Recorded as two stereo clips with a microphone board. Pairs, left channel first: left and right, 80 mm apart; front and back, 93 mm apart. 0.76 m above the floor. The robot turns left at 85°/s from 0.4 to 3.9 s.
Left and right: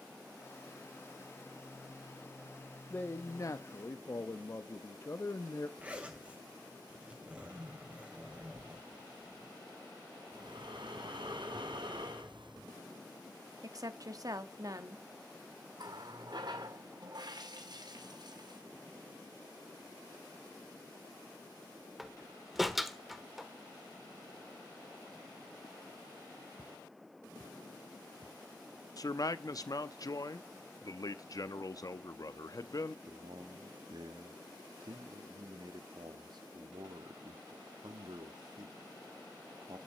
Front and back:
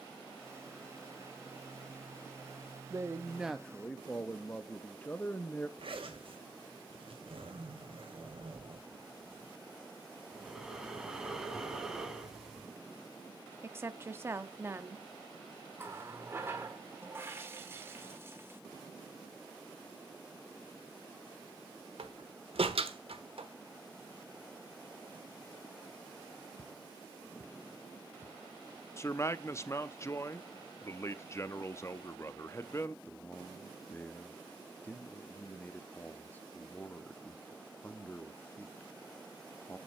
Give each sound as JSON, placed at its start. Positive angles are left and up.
{"t": 2.9, "sound": "a man speaking", "azimuth_deg": 145, "distance_m": 0.7}
{"t": 5.8, "sound": "a zipper", "azimuth_deg": -160, "distance_m": 3.0}
{"t": 10.3, "sound": "breathing", "azimuth_deg": -95, "distance_m": 2.0}
{"t": 13.6, "sound": "a woman speaking", "azimuth_deg": -120, "distance_m": 1.3}
{"t": 15.8, "sound": "a running tap", "azimuth_deg": -115, "distance_m": 1.7}
{"t": 22.0, "sound": "a door slam", "azimuth_deg": 180, "distance_m": 1.2}
{"t": 26.6, "sound": "footsteps", "azimuth_deg": -145, "distance_m": 2.0}
{"t": 29.0, "sound": "a man speaking", "azimuth_deg": 55, "distance_m": 0.8}
{"t": 33.0, "sound": "a man speaking", "azimuth_deg": -70, "distance_m": 1.2}